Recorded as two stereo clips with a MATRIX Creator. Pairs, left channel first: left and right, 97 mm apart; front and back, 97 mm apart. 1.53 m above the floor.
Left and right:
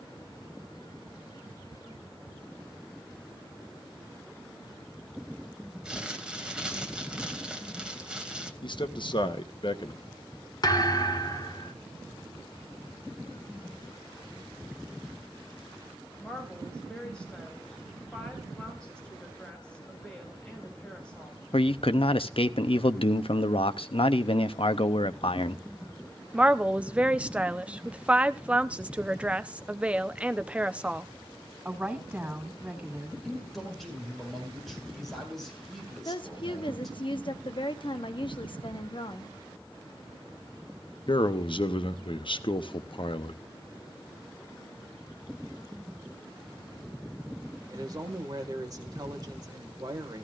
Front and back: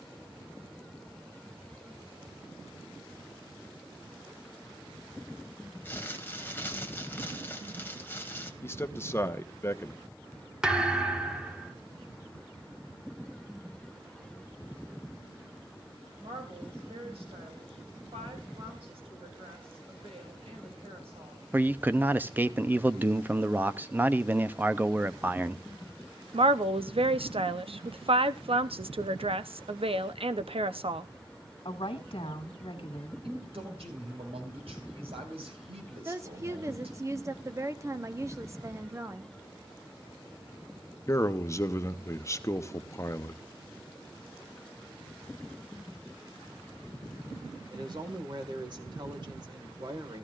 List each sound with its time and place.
5.8 s crumpling: 20° right, 1.4 m
8.6 s a man speaking: 60° left, 0.9 m
10.6 s a thud: 105° left, 1.4 m
16.2 s a woman speaking: 170° left, 3 m
21.5 s a man speaking: 110° left, 0.6 m
26.3 s a woman speaking: 165° right, 0.7 m
31.6 s a woman speaking: 20° right, 2 m
33.2 s a man speaking: straight behind, 5.5 m
36.0 s a woman speaking: 120° left, 1.0 m
41.1 s a man speaking: 60° left, 0.9 m
47.7 s a woman speaking: 140° right, 1.8 m